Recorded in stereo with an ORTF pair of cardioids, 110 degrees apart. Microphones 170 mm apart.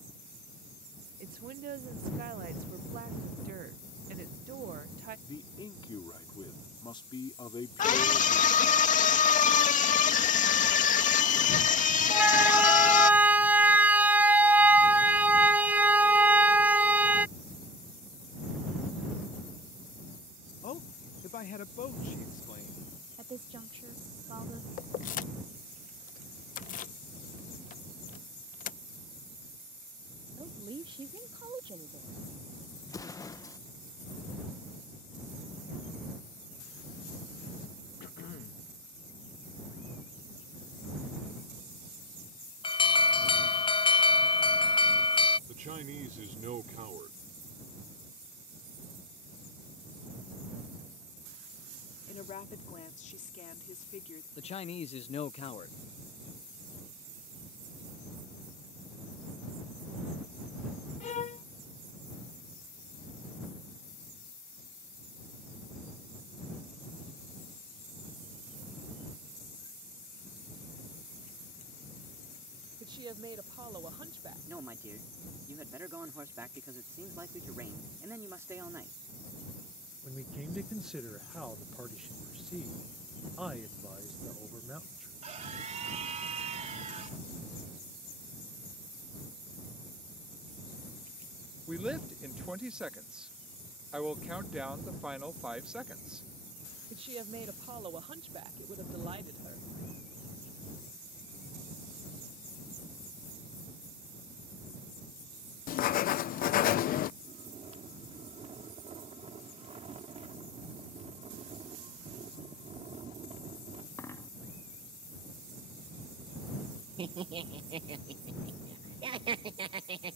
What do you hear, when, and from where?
1.2 s a woman speaking: 60° right
5.3 s a man speaking: 30° left
7.8 s a scream: 50° left
12.1 s a siren: 10° right
20.6 s a man speaking: 50° left
23.2 s a woman speaking: 30° right
24.8 s keys jangling: 55° left
30.4 s a woman speaking: 30° right
32.9 s an explosion: 20° left
38.0 s throat clearing: 70° left
42.6 s an alarm: 30° left
45.5 s a man speaking: 50° right
52.1 s a woman speaking: 45° left
54.4 s a man speaking: 40° left
61.0 s a violin: 45° left
72.8 s a woman speaking: 25° right
74.5 s a man speaking: 15° right
80.0 s a man speaking: 5° right
85.2 s a scream: 45° right
91.7 s a woman speaking: 5° right
96.9 s a woman speaking: 35° right
105.7 s writing: 60° left
107.2 s snoring: 40° right
114.0 s a dropped coin: 15° left
117.0 s laughter: 30° right